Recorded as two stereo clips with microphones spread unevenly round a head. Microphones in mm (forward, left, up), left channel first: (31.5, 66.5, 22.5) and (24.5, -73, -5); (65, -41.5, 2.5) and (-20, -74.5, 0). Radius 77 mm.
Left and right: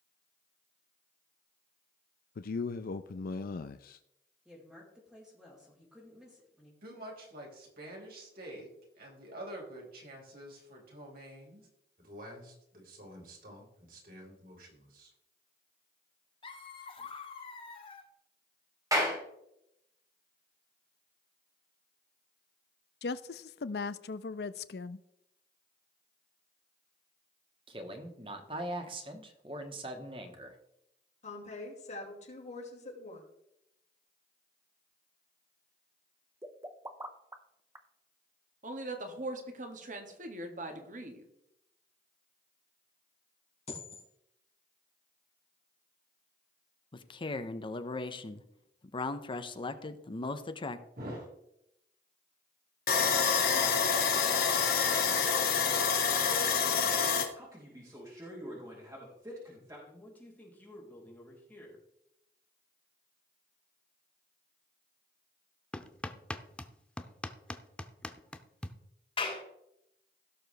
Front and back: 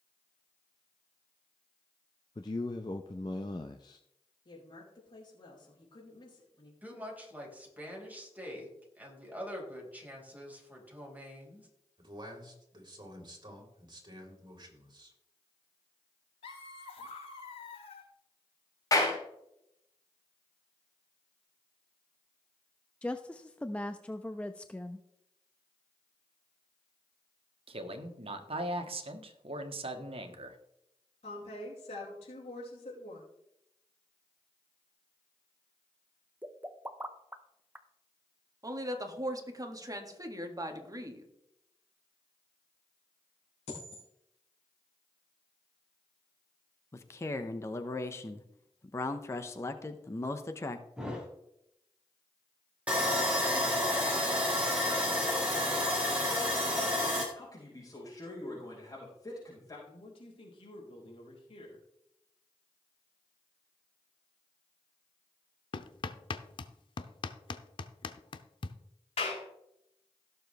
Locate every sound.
2.4 s a man speaking: 75° left, 0.5 m
4.5 s a woman speaking: 10° right, 4 m
6.8 s a woman speaking: 85° right, 4.5 m
12.0 s a man speaking: 120° right, 4 m
16.4 s laughter: 30° left, 6 m
18.9 s a clap: 25° right, 3.5 m
23.0 s a woman speaking: 105° left, 0.6 m
27.7 s a man speaking: 150° right, 1.5 m
31.2 s a woman speaking: 50° left, 4.5 m
36.4 s a pop: 110° right, 0.9 m
38.6 s a woman speaking: 110° right, 1.9 m
43.7 s a dropped coin: 45° left, 4.5 m
46.9 s a man speaking: 50° left, 0.8 m
51.0 s a thud: 80° right, 4 m
52.9 s sawing: 120° left, 1.6 m
57.4 s a man speaking: 30° right, 4 m
59.9 s a man speaking: 5° left, 4.5 m
65.7 s hammering: 10° left, 0.8 m
69.2 s a clap: 35° left, 6.5 m